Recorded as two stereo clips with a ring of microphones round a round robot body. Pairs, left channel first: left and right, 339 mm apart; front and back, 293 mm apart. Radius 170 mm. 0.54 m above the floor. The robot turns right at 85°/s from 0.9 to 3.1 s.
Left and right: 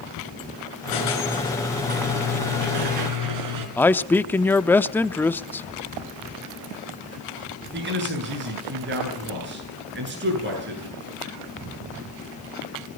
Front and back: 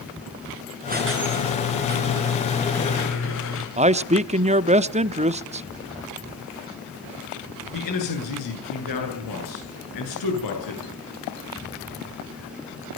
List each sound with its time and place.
0.9 s a squeak: 120° left, 5 m; by 3.7 s 55° right, 5 m
3.8 s a man speaking: 165° left, 0.7 m
7.7 s a man speaking: 30° right, 8.5 m